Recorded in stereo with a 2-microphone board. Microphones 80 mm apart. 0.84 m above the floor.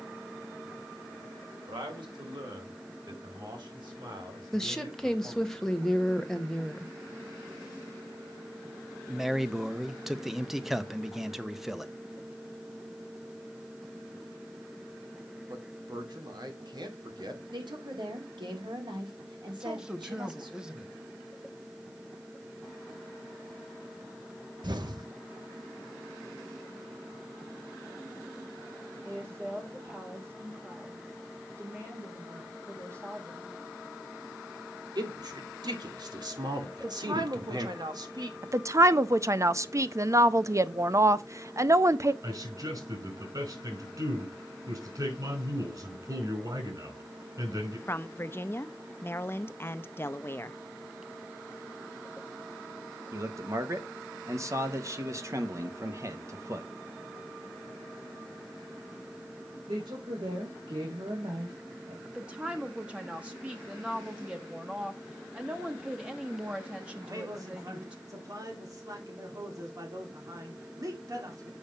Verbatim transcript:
The ship came swiftly nearer and nearer. Mary Bory took the empty cup and began to refill it. But Bertram, I can't forget. They took her there, gave her a knife, and it's said... It's all so terrible, isn't it? They assailed the palace in crowds, demanding her for their sovereign. It was ridiculously small. At the time of which I now speak. At the time of which I now speak, the novelty had worn off, and no one paid. I suggested that the best thing to do was to take my mules and pull your wagon out, and then get... From Virginia, Maryland, and Delaware. He looked at Margaret and saw that she was trembling from head to foot. They took her there, gave her a knife. At the time of which I now speak, the novelty had worn off, and no one paid any more attention to it. Supplied with slack in their hoses by those behind, leaped at us with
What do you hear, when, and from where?
1.7 s a man speaking: 75° right (ahead or behind), 3 m; by 5.5 s 55° right (ahead or behind), 4.5 m
4.5 s a woman speaking: 5° left (ahead or behind), 1.2 m
9.1 s a man speaking: 5° right (ahead or behind), 0.7 m
15.5 s a man speaking: 60° right (ahead or behind), 2 m
17.5 s a woman speaking: 70° right (ahead or behind), 2.5 m
19.6 s a man speaking: 10° right (ahead or behind), 1.2 m
24.6 s an explosion: 65° right (ahead or behind), 1.1 m
29.0 s a woman speaking: 35° right (ahead or behind), 3.5 m
35.0 s a man speaking: 60° right (ahead or behind), 2.0 m
36.7 s a woman speaking: 60° right (ahead or behind), 1.5 m
38.4 s a woman speaking: 40° right (ahead or behind), 0.6 m
42.2 s a man speaking: 50° right (ahead or behind), 4.5 m
47.9 s a woman speaking: 30° left (ahead or behind), 0.6 m
53.1 s a man speaking: 40° right (ahead or behind), 1.2 m
59.7 s a woman speaking: 85° right, 3 m
62.0 s a woman speaking: 15° right (ahead or behind), 0.9 m
67.0 s a man speaking: 45° right (ahead or behind), 2.5 m